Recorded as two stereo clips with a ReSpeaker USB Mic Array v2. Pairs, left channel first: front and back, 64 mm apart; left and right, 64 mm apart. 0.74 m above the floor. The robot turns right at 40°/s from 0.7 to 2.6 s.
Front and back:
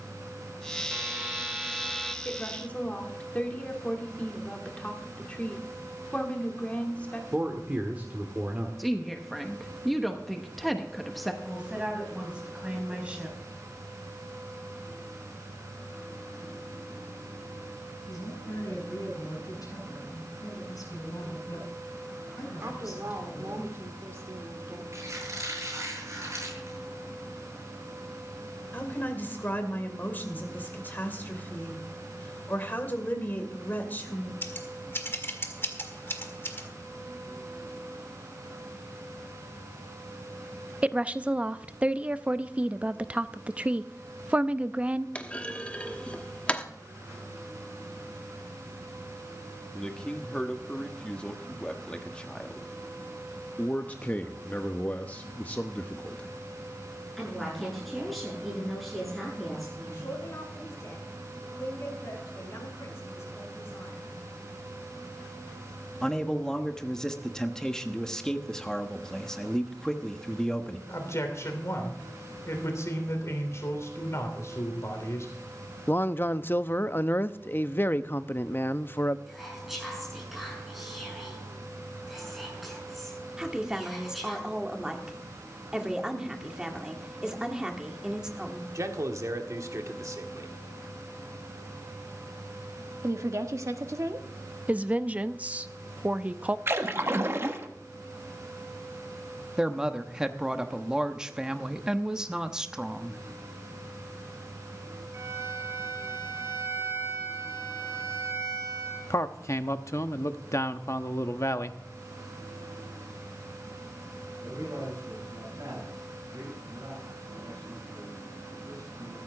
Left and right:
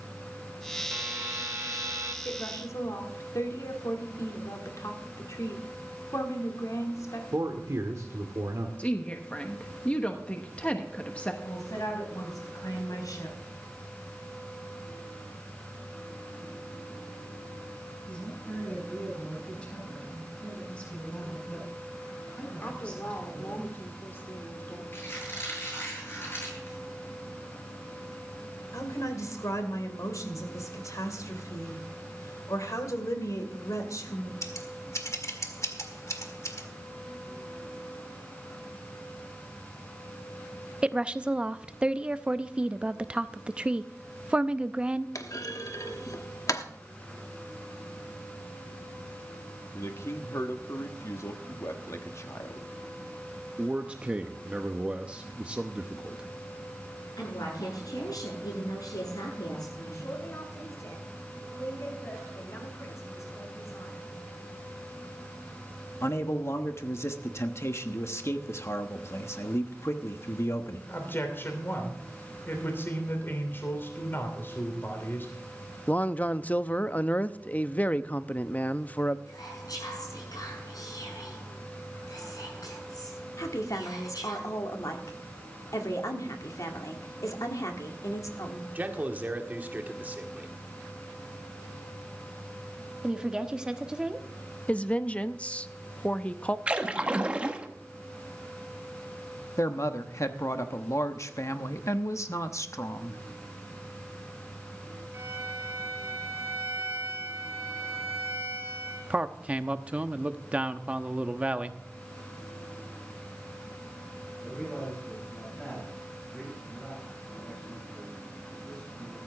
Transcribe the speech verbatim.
It rushes along thirty or forty feet above the top of the trees, forming a grand spectacle. Before it appears to the four nuns. See here, Frank. You don't think Teddy could have set... We'll set out at once to plan my ship. He's not very agreeable with each other. After a while, no one can force them again. How can I describe my emotions at this catastrophe? Or how delineate the wretch whom... It rushes aloft thirty or forty feet above the top of the tree, forming a grand... When the king heard of her refusal, he wept like a child. The words came, nevertheless, with some difficulty. And why can't you cherish him, even though she has not yet? Shortly after his death, Queen gave birth to a young prince who was called Desire. Unable longer to resist the temptation to escape this horrible place, I leaped quickly through the opening. Objection one. It would seem that angels do not assume bodies. Long John Silver unearthed a very competent man for a... Just begun hearing the sentence. Happy families are all alike. Every unhappy family is unhappy in its own. Gentle as Zarathustra to the sickly. Can you forget you said such a thing? His vengeance, for he called... Their mother had brought up a large family and was not strong. Park came up to him and looked down upon the little valley.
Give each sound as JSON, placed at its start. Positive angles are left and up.
{"t": 0.9, "sound": "a buzzer", "azimuth_deg": -135, "distance_m": 1.1}
{"t": 2.2, "sound": "a woman speaking", "azimuth_deg": 55, "distance_m": 2.5}
{"t": 7.3, "sound": "a man speaking", "azimuth_deg": -115, "distance_m": 1.7}
{"t": 8.8, "sound": "a woman speaking", "azimuth_deg": 90, "distance_m": 1.1}
{"t": 11.4, "sound": "a woman speaking", "azimuth_deg": 110, "distance_m": 4.5}
{"t": 18.1, "sound": "a woman speaking", "azimuth_deg": 20, "distance_m": 7.0}
{"t": 22.6, "sound": "a woman speaking", "azimuth_deg": 145, "distance_m": 2.5}
{"t": 24.9, "sound": "a squeak", "azimuth_deg": 140, "distance_m": 9.0}
{"t": 28.7, "sound": "a woman speaking", "azimuth_deg": 60, "distance_m": 2.5}
{"t": 34.4, "sound": "scissors", "azimuth_deg": 55, "distance_m": 1.6}
{"t": 40.8, "sound": "a woman speaking", "azimuth_deg": -140, "distance_m": 0.5}
{"t": 45.1, "sound": "a clunk", "azimuth_deg": 70, "distance_m": 1.0}
{"t": 49.7, "sound": "a man speaking", "azimuth_deg": 70, "distance_m": 1.4}
{"t": 53.6, "sound": "a man speaking", "azimuth_deg": -35, "distance_m": 0.8}
{"t": 57.2, "sound": "a woman speaking", "azimuth_deg": 90, "distance_m": 10.0}
{"t": 59.9, "sound": "a man speaking", "azimuth_deg": 50, "distance_m": 6.0}
{"t": 66.0, "sound": "a man speaking", "azimuth_deg": 80, "distance_m": 1.2}
{"t": 70.9, "sound": "a man speaking", "azimuth_deg": 40, "distance_m": 3.0}
{"t": 75.9, "sound": "a man speaking", "azimuth_deg": 40, "distance_m": 0.5}
{"t": 79.3, "sound": "whispering", "azimuth_deg": 95, "distance_m": 7.5}
{"t": 83.4, "sound": "a woman speaking", "azimuth_deg": 105, "distance_m": 2.0}
{"t": 88.8, "sound": "a man speaking", "azimuth_deg": -150, "distance_m": 1.5}
{"t": 93.0, "sound": "a woman speaking", "azimuth_deg": -165, "distance_m": 1.1}
{"t": 94.7, "sound": "a woman speaking", "azimuth_deg": 140, "distance_m": 0.5}
{"t": 96.7, "sound": "a splash", "azimuth_deg": -155, "distance_m": 1.1}
{"t": 99.6, "sound": "a woman speaking", "azimuth_deg": 105, "distance_m": 0.8}
{"t": 105.1, "sound": "a violin", "azimuth_deg": -135, "distance_m": 3.5}
{"t": 109.1, "sound": "a man speaking", "azimuth_deg": -25, "distance_m": 0.8}
{"t": 114.4, "sound": "a man speaking", "azimuth_deg": 170, "distance_m": 5.5}